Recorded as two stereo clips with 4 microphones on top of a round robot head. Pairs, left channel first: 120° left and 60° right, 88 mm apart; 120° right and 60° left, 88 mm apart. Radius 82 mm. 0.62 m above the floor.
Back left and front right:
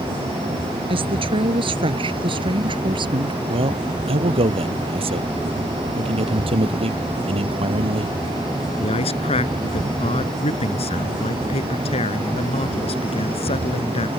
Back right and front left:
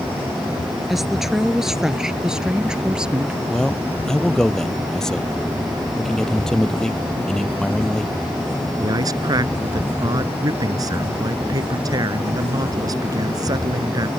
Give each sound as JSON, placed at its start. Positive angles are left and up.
{"t": 0.9, "sound": "a woman speaking", "azimuth_deg": -30}
{"t": 3.5, "sound": "a man speaking", "azimuth_deg": -35}
{"t": 8.8, "sound": "a man speaking", "azimuth_deg": 110}